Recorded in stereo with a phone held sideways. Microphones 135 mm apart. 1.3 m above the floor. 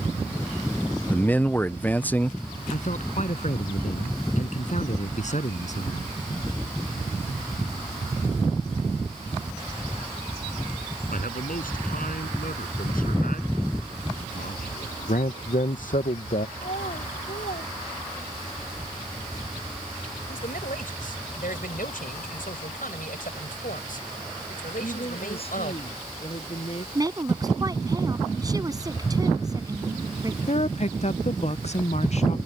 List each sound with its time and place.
1.1 s a man speaking: 10° left (ahead or behind)
2.7 s a man speaking: 60° left (ahead or behind)
11.1 s a man speaking: 80° left
15.1 s a man speaking: 70° left (ahead or behind)
16.6 s a child speaking: 75° left (ahead or behind)
20.3 s a man speaking: 75° left (ahead or behind)
24.8 s a woman speaking: 45° left (ahead or behind)
26.9 s a woman speaking: 25° right (ahead or behind)
30.5 s a woman speaking: 55° left (ahead or behind)